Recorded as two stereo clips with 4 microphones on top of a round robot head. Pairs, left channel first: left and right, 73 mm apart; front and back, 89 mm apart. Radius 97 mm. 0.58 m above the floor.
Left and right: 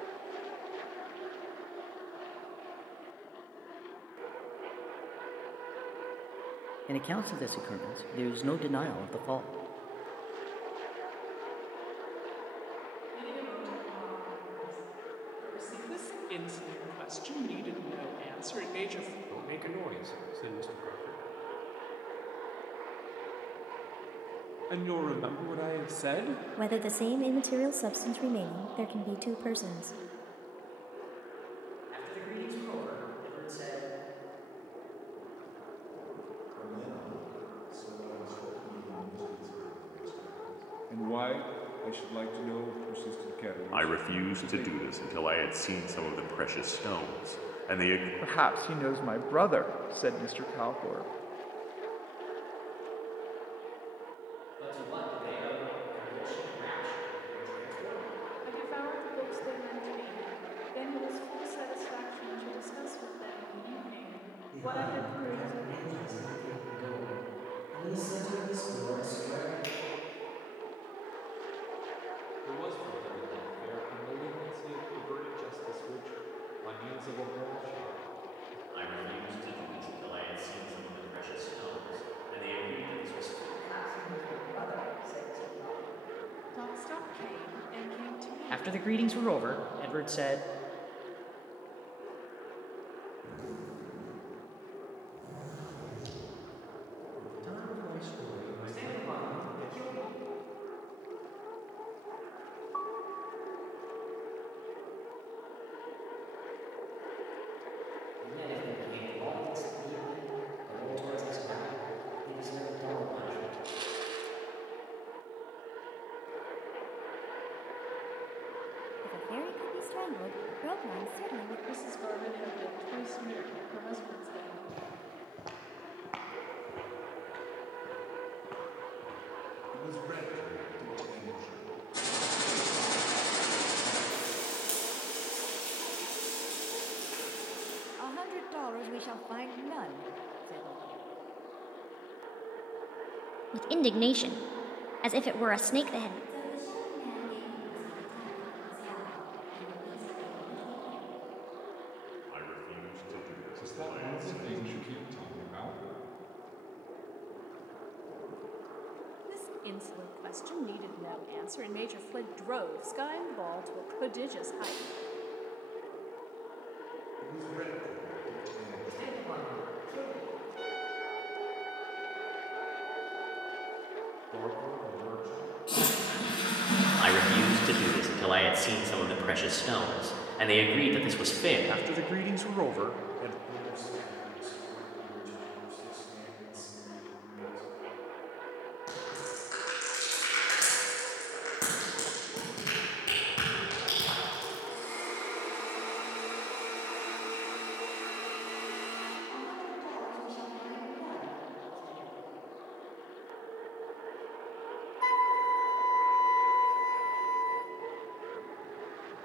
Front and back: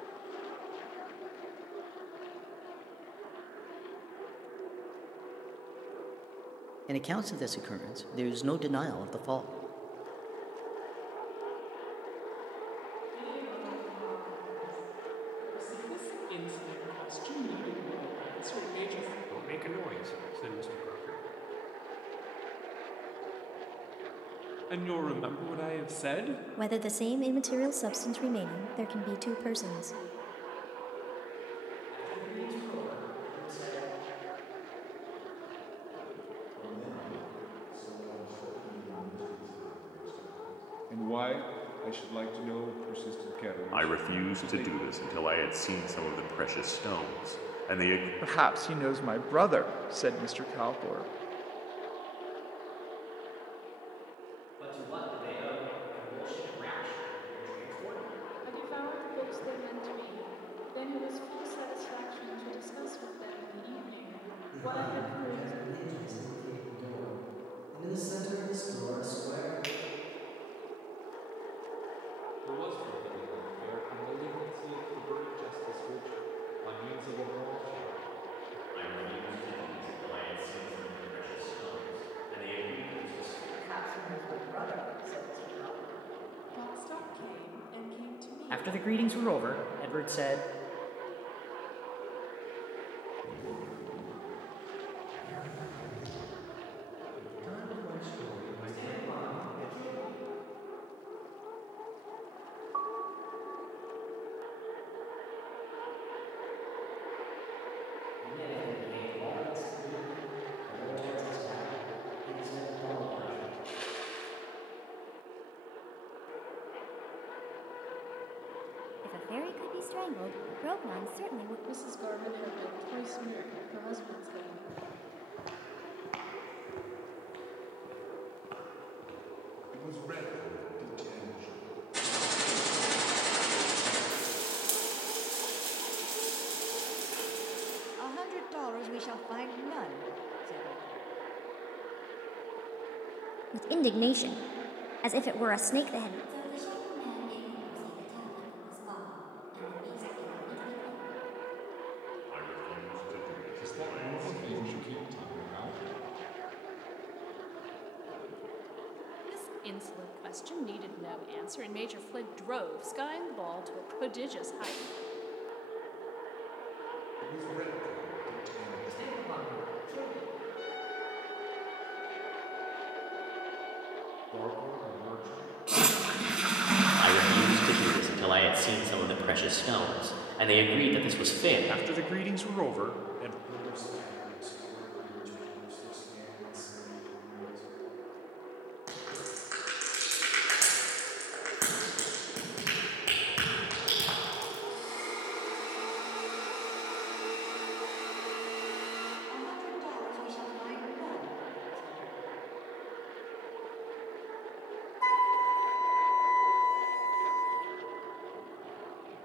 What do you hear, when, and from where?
6.9 s a man speaking: 90° left, 0.6 m
13.1 s a woman speaking: 25° right, 6 m
15.9 s a woman speaking: 5° left, 1.9 m
19.3 s a man speaking: 90° right, 1.4 m
24.7 s a woman speaking: 85° right, 0.9 m
26.6 s a woman speaking: 95° right, 0.6 m
31.9 s a man speaking: 40° right, 6.5 m
36.6 s a man speaking: 75° right, 7 m
40.9 s a man speaking: 60° left, 0.9 m
43.7 s a man speaking: 50° left, 0.9 m
48.2 s a woman speaking: 95° left, 0.6 m
54.6 s a man speaking: 100° right, 6.5 m
58.5 s a woman speaking: 40° left, 1.9 m
64.5 s a man speaking: 135° right, 7 m
69.6 s a finger snap: 100° left, 4 m
72.5 s a man speaking: straight behind, 1.6 m
78.7 s a man speaking: 65° right, 6.5 m
83.5 s a woman speaking: 115° left, 4.5 m
86.5 s a woman speaking: 15° left, 1.6 m
88.5 s a man speaking: 35° left, 0.9 m
93.2 s a zipper: 50° right, 3.5 m
97.2 s a man speaking: 110° right, 3 m
98.7 s a man speaking: 15° right, 6.5 m
102.7 s a piano: 155° left, 1.0 m
108.2 s a man speaking: 60° right, 5.5 m
113.5 s crushing: 80° right, 1.0 m
119.0 s a woman speaking: 130° left, 0.7 m
121.7 s a woman speaking: 165° left, 1.4 m
124.7 s footsteps: 105° right, 1.1 m; by 130.3 s 165° left, 3.5 m
129.7 s a man speaking: 110° right, 3 m
131.9 s typing on a keyboard: 95° left, 7 m
134.1 s frying: 165° left, 4 m
138.0 s a woman speaking: 115° right, 0.7 m
143.5 s a woman speaking: 25° left, 0.6 m
146.3 s a woman speaking: 150° left, 5.5 m
152.3 s a man speaking: 120° right, 1.7 m
153.6 s a man speaking: 160° right, 2 m
159.3 s a woman speaking: 90° right, 0.7 m
164.6 s a snare drum: 85° right, 1.7 m
167.2 s a man speaking: 140° right, 3.5 m
168.9 s a man speaking: 145° right, 5 m
170.6 s a trumpet: 5° left, 3 m
174.3 s a man speaking: 150° right, 1.5 m
175.7 s a toilet flushing: 100° left, 0.8 m
177.0 s a man speaking: straight behind, 1.8 m
181.7 s a man speaking: 90° right, 0.9 m
183.5 s a man speaking: 140° right, 5.5 m
188.9 s a crack: 125° left, 6.5 m
194.7 s a blender: 35° left, 4.5 m
199.3 s a woman speaking: 95° left, 7 m
205.0 s a flute: 60° left, 0.8 m